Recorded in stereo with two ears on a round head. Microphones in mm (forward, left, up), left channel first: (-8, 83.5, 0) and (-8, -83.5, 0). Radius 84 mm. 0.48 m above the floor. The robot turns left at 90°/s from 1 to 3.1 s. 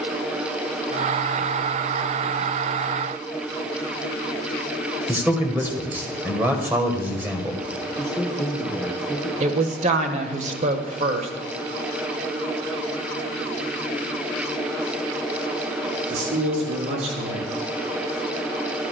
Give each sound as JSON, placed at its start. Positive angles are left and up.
{"t": 5.1, "sound": "a man speaking", "side_deg": -10, "distance_m": 2.0}
{"t": 8.0, "sound": "a man speaking", "side_deg": 0, "distance_m": 7.5}
{"t": 9.4, "sound": "a woman speaking", "side_deg": -40, "distance_m": 1.7}
{"t": 16.1, "sound": "a man speaking", "side_deg": -80, "distance_m": 5.0}